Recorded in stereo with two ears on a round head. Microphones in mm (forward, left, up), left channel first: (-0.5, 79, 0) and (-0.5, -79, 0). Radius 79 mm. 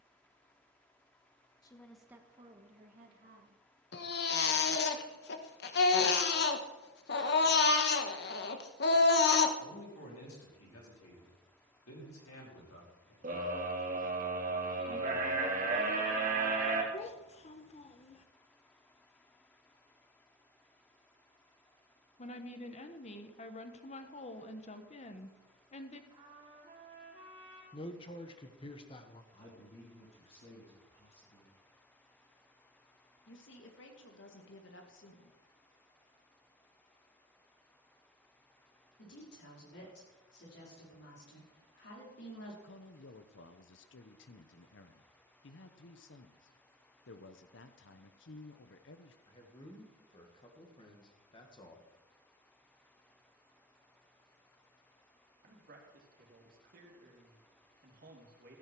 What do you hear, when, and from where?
1.6 s a woman speaking: 20° left (ahead or behind), 1.4 m; by 3.6 s 60° right (ahead or behind), 3 m
3.9 s a baby crying: 60° left (ahead or behind), 1.2 m
9.6 s a man speaking: 85° left, 4.5 m
13.2 s a scream: 45° right (ahead or behind), 3 m
16.9 s a child speaking: 35° left (ahead or behind), 0.7 m
22.2 s a woman speaking: 35° left (ahead or behind), 1.2 m
26.1 s a trumpet: 35° right (ahead or behind), 3.5 m
27.7 s a man speaking: 30° left (ahead or behind), 1.3 m
29.3 s a man speaking: 35° left (ahead or behind), 3 m
33.3 s a woman speaking: 70° left (ahead or behind), 2 m
39.0 s a woman speaking: 65° left (ahead or behind), 5 m
42.6 s a man speaking: 70° left (ahead or behind), 0.9 m
49.3 s a man speaking: 25° left (ahead or behind), 2 m
55.4 s a man speaking: 50° right (ahead or behind), 3 m